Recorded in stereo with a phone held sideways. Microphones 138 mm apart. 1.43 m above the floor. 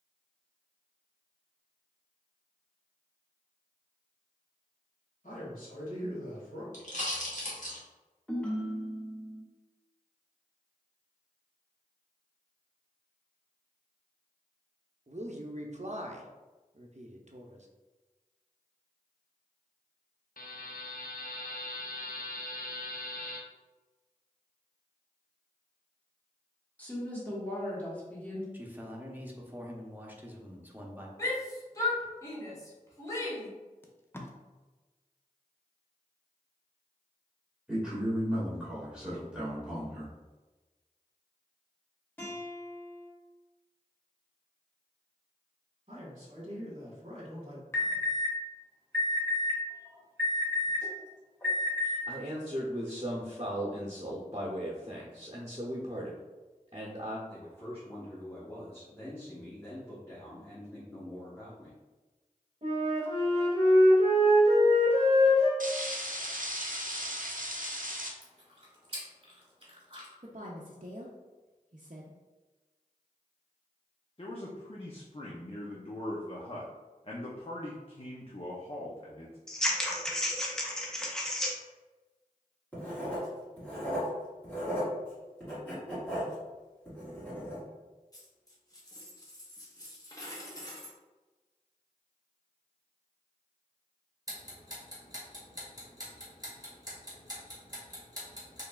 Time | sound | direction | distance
5.2 | a man speaking | 75° left (ahead or behind) | 1.9 m
6.7 | a pop | 60° left (ahead or behind) | 1.3 m
8.3 | a ringtone | 10° left (ahead or behind) | 0.6 m
15.1 | a man speaking | 55° right (ahead or behind) | 0.6 m
20.4 | a buzzer | 75° left (ahead or behind) | 0.6 m
26.8 | a woman speaking | 10° left (ahead or behind) | 1.4 m
28.5 | a man speaking | 15° right (ahead or behind) | 0.7 m
31.2 | a shout | 20° left (ahead or behind) | 1.3 m
33.8 | tape being pulled | 15° left (ahead or behind) | 0.5 m
37.7 | a man speaking | 5° right (ahead or behind) | 1.8 m
42.2 | a guitar | 15° left (ahead or behind) | 1.7 m
45.9 | a man speaking | 45° right (ahead or behind) | 1.5 m
47.7 | an alarm | 20° left (ahead or behind) | 1.5 m
52.1 | a man speaking | 40° right (ahead or behind) | 0.6 m
57.3 | a man speaking | 15° left (ahead or behind) | 1.0 m
62.6 | a flute | 45° right (ahead or behind) | 1.8 m
65.6 | frying | 65° right (ahead or behind) | 0.6 m
68.2 | chewing | 40° right (ahead or behind) | 2.0 m
70.2 | a woman speaking | 60° right (ahead or behind) | 0.5 m
74.2 | a man speaking | 40° left (ahead or behind) | 0.6 m
79.5 | scissors | 5° left (ahead or behind) | 0.6 m
82.7 | writing | 10° left (ahead or behind) | 1.9 m
88.1 | a dropped coin | 25° left (ahead or behind) | 0.9 m
94.3 | ticking | 25° right (ahead or behind) | 1.6 m